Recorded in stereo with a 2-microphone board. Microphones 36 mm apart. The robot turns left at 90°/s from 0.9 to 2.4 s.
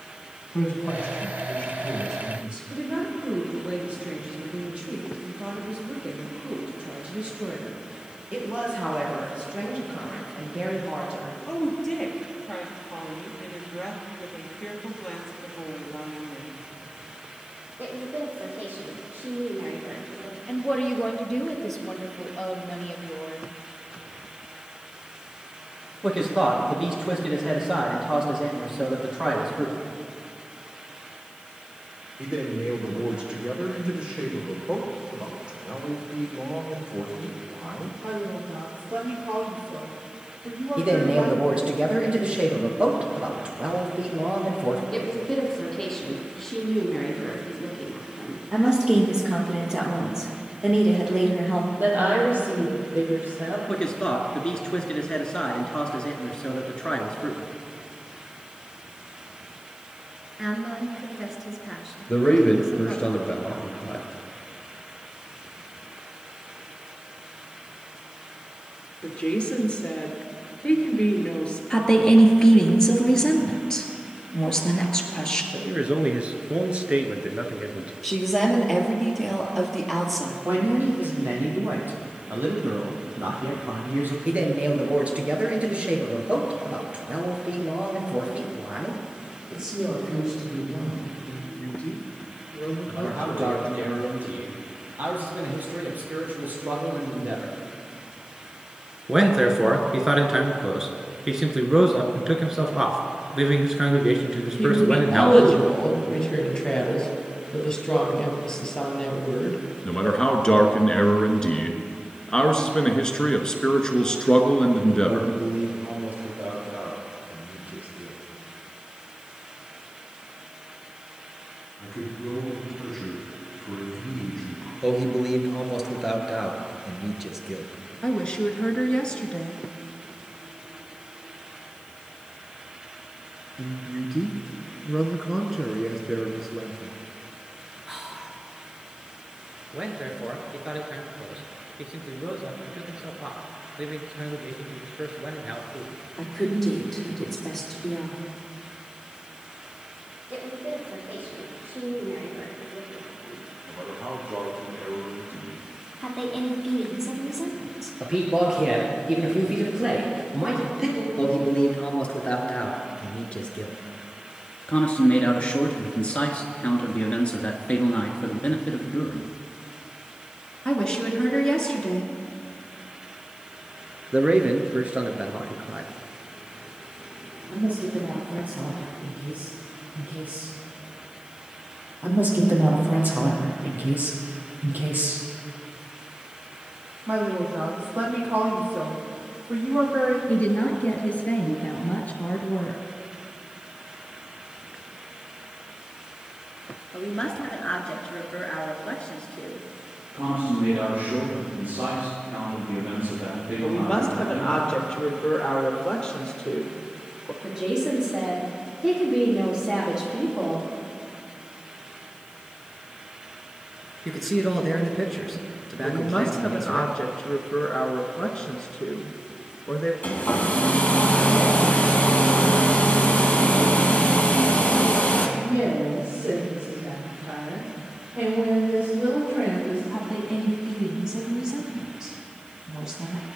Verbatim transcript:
First question, it did not approve the way the strangers were being treated and thought it was wicked and cruel to try to destroy them. It was, however, a strange occurrence and very hard to understand. Oh, Dick, cried Polly, in his breath with a fearful glance at the boy lying there. It was a good flirtation. She knew Mary Burnfield. And what are you going to do with this wonderful old money of yours? Quick as thought, the beast twisted his head aside and tossed his antlers so that the trident flew. He then nailed the boards together into the shape of a boat about twelve feet long and fourteen wide. I will not. Let me call you so. He then nailed the boards together into the shape of a boat about twelve feet long and four feet. It was a bit of flirtation. She knew Mary Byrd was looking at him. I must gain his confidence at once. Anita had laid her helmet. But I received bigger step. Quick as thought, the beast twisted his head aside and tossed his antlers so that the trident flew. Amnon confessed his passion. The raven perched on the bough and cried. But Jason said, he can be no... Had they any feelings of resentment? Was the next question. Here is only his own statement that nothing had been taken. She examined every detail of the outside. By noon it was many white, a little girl, not yet five years old. He then nailed the boards together into the shape of a boat about twelve feet long and four feet wide. It still appears to be one. Or how dark and narrow indeed. Ours has been a history of spiritual struggle and endeavor. When, therefore, he thought it time to close, he simply rose up and took himself off, leaving his congregation to disperse when and how. Eligible, returned Travis, with a strong emphasis on that word. No matter how dark and error indeed, ours has been a history of spiritual struggle and endeavor. Oh, he believed almost without doubt in Nietzsche's guilt. I wish you had heard her yesterday. In beauty, or on the contrary, as Barrabas left him. When, therefore, he thought it time to close, he simply rose up and took himself off, leaving his congregation to disperse when and how it flew. I could indeed, and it's best to be on. It was a bit of flirtation. She knew Mary Byrd was looking at him. No matter how dark and error indeed. Had they any feelings of resentment? A peat bog here, even a few feet of clay, might have pickled, though he believed almost without doubt in Nietzsche's guilt. Coniston made out a short and concise account of the events of that fatal night for the benefit of the jury. I wish you had heard her yesterday. The raven perched on the bough and cried. I must get them out of France, however, in case, in case. I must get them out of France, however, in case, in case. My little dogs, let me call you so, for you are very... He did not get his fame without much hard work. But we must have an object to refer our reflections to. Coniston made out a short and concise account of the events of that fatal night. We must have an object to refer our reflections to. But Jason said, he could be no savage people. You could see it all there in the pictures. Tobacco we must have an object to refer our reflections to, or they... Yes, said Missus McIntyre, and when this little friend was having any feelings of resentment, was that?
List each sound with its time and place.
0.5 s a man speaking: 110° left, 6 m; by 2.6 s 25° right, 6 m
2.7 s a woman speaking: 35° right (ahead or behind), 4 m
8.3 s a woman speaking: 30° right (ahead or behind), 3.5 m
11.5 s a woman speaking: 10° left (ahead or behind), 3 m
17.8 s a woman speaking: 70° right (ahead or behind), 4.5 m
20.5 s a woman speaking: 5° left (ahead or behind), 2.5 m
26.0 s a man speaking: 10° right (ahead or behind), 4 m
32.2 s a man speaking: 25° right (ahead or behind), 5.5 m
38.0 s a woman speaking: 50° right (ahead or behind), 3.5 m
40.8 s a man speaking: 30° right (ahead or behind), 3 m
44.9 s a woman speaking: 10° left (ahead or behind), 4 m
48.5 s a woman speaking: 20° right (ahead or behind), 3 m
51.8 s a woman speaking: 60° right (ahead or behind), 3.5 m
53.7 s a man speaking: 25° left (ahead or behind), 1.5 m
60.4 s a woman speaking: 5° right (ahead or behind), 1.9 m
62.1 s a man speaking: 30° left (ahead or behind), 2.5 m
69.0 s a woman speaking: 30° left (ahead or behind), 2 m
71.7 s a woman speaking: 15° left (ahead or behind), 2.0 m
75.5 s a man speaking: 35° right (ahead or behind), 1.3 m
78.0 s a woman speaking: 5° right (ahead or behind), 2.5 m
80.5 s a man speaking: 70° right (ahead or behind), 3.5 m
84.2 s a man speaking: 40° right (ahead or behind), 2 m
89.5 s a man speaking: 20° right (ahead or behind), 6 m
91.3 s a man speaking: 35° left (ahead or behind), 1.5 m
92.9 s a man speaking: 60° right (ahead or behind), 3.5 m
99.1 s a man speaking: 15° right (ahead or behind), 1.4 m
104.6 s a woman speaking: 20° left (ahead or behind), 2.5 m
109.8 s a man speaking: 20° left (ahead or behind), 1.2 m
115.0 s a man speaking: 50° right (ahead or behind), 2.5 m
121.8 s a man speaking: centre (ahead or behind), 5 m
124.8 s a man speaking: 5° right (ahead or behind), 1.8 m
128.0 s a woman speaking: 25° left (ahead or behind), 1.2 m
133.6 s a man speaking: 10° right (ahead or behind), 1.1 m
137.9 s whispering: 15° right (ahead or behind), 1.5 m
139.7 s a man speaking: 25° right (ahead or behind), 2 m
146.2 s a woman speaking: 10° left (ahead or behind), 4.5 m
150.3 s a woman speaking: 75° right (ahead or behind), 6 m
153.7 s a man speaking: 65° right (ahead or behind), 3.5 m
156.0 s a woman speaking: 10° right (ahead or behind), 3.5 m
158.0 s a man speaking: 20° right (ahead or behind), 2.5 m
161.2 s a man speaking: 30° left (ahead or behind), 1.5 m
164.7 s a man speaking: 35° left (ahead or behind), 1.2 m
170.7 s a woman speaking: 15° left (ahead or behind), 1.8 m
174.1 s a man speaking: 40° right (ahead or behind), 1.3 m
177.5 s a woman speaking: 50° right (ahead or behind), 2.5 m
182.0 s a woman speaking: 65° right (ahead or behind), 3.5 m
187.1 s a woman speaking: 70° right (ahead or behind), 3.5 m
190.3 s a woman speaking: 45° left (ahead or behind), 1.7 m
196.9 s a woman speaking: 25° left (ahead or behind), 1.5 m
200.1 s a man speaking: 70° right (ahead or behind), 6 m
203.6 s a woman speaking: 20° left (ahead or behind), 3 m
207.4 s a woman speaking: 20° right (ahead or behind), 5 m
214.1 s a man speaking: centre (ahead or behind), 1.5 m
215.8 s a woman speaking: 20° left (ahead or behind), 1.1 m
220.0 s a hair dryer: 45° left (ahead or behind), 2 m
225.4 s a woman speaking: 75° right (ahead or behind), 5.5 m
229.9 s a woman speaking: 15° right (ahead or behind), 5.5 m